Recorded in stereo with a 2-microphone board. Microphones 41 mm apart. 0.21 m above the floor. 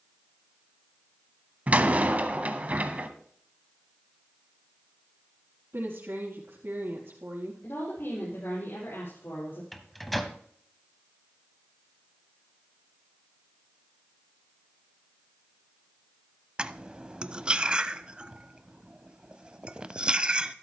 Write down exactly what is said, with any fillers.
Been a strange experience for you. And all the payment that Arnie ever asked for was a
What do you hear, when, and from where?
1.7 s a door slam: 35° right (ahead or behind), 1.2 m
5.7 s a woman speaking: 60° right (ahead or behind), 4.5 m
7.6 s a woman speaking: 55° left (ahead or behind), 6 m
9.7 s a microwave: centre (ahead or behind), 1.1 m
16.6 s cutlery clinking: 20° right (ahead or behind), 0.5 m